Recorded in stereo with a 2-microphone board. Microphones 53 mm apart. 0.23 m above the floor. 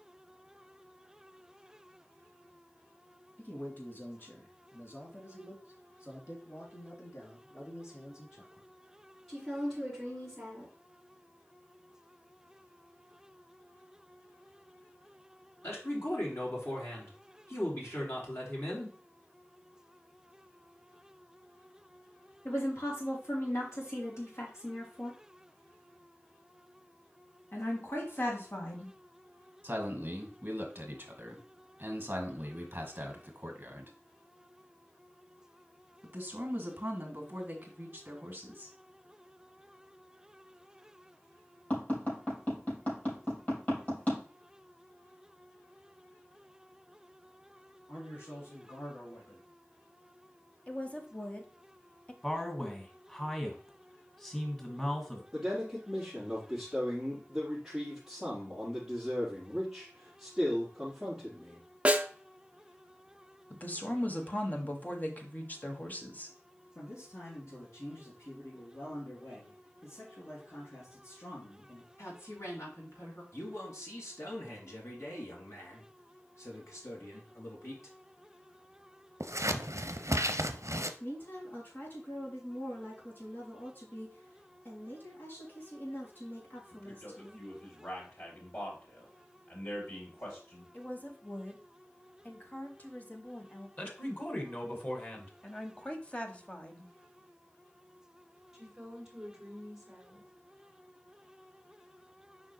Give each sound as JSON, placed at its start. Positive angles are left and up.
{"t": 3.4, "sound": "a man speaking", "side_deg": 35, "distance_m": 2.5}
{"t": 9.3, "sound": "a woman speaking", "side_deg": 5, "distance_m": 4.0}
{"t": 15.6, "sound": "a man speaking", "side_deg": 60, "distance_m": 3.5}
{"t": 22.4, "sound": "a woman speaking", "side_deg": 70, "distance_m": 3.5}
{"t": 27.5, "sound": "a woman speaking", "side_deg": 45, "distance_m": 1.9}
{"t": 29.6, "sound": "a man speaking", "side_deg": -40, "distance_m": 1.9}
{"t": 36.0, "sound": "a woman speaking", "side_deg": -35, "distance_m": 2.5}
{"t": 41.7, "sound": "tapping", "side_deg": 30, "distance_m": 4.5}
{"t": 47.9, "sound": "a man speaking", "side_deg": 55, "distance_m": 3.0}
{"t": 50.7, "sound": "a woman speaking", "side_deg": 25, "distance_m": 1.0}
{"t": 52.2, "sound": "a man speaking", "side_deg": 15, "distance_m": 1.9}
{"t": 55.3, "sound": "a man speaking", "side_deg": 5, "distance_m": 4.5}
{"t": 61.9, "sound": "a snare drum", "side_deg": -25, "distance_m": 0.7}
{"t": 63.5, "sound": "a woman speaking", "side_deg": 35, "distance_m": 1.3}
{"t": 66.8, "sound": "a man speaking", "side_deg": 70, "distance_m": 3.5}
{"t": 72.0, "sound": "a woman speaking", "side_deg": 65, "distance_m": 4.0}
{"t": 73.3, "sound": "a man speaking", "side_deg": 70, "distance_m": 3.0}
{"t": 79.2, "sound": "scissors", "side_deg": -85, "distance_m": 0.6}
{"t": 81.0, "sound": "a woman speaking", "side_deg": 45, "distance_m": 4.0}
{"t": 86.7, "sound": "a man speaking", "side_deg": 50, "distance_m": 3.5}
{"t": 90.7, "sound": "a woman speaking", "side_deg": 35, "distance_m": 1.4}
{"t": 93.8, "sound": "a man speaking", "side_deg": 35, "distance_m": 1.8}
{"t": 95.4, "sound": "a woman speaking", "side_deg": 20, "distance_m": 0.9}
{"t": 98.5, "sound": "a woman speaking", "side_deg": -15, "distance_m": 4.0}